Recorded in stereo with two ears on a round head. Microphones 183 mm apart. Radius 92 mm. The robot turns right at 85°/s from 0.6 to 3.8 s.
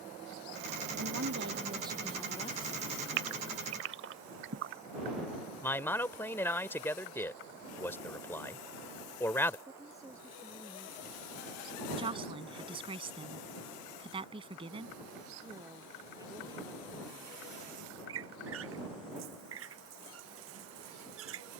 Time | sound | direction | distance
1.0 | a woman speaking | 95° right | ?
3.2 | a gasp | 65° right (ahead or behind) | ?
5.6 | a man speaking | 10° left (ahead or behind) | ?
9.7 | a woman speaking | 15° right (ahead or behind) | ?
12.0 | a woman speaking | 25° right (ahead or behind) | ?
15.4 | a woman speaking | 20° right (ahead or behind) | ?
18.1 | a squeak | 75° right (ahead or behind) | ?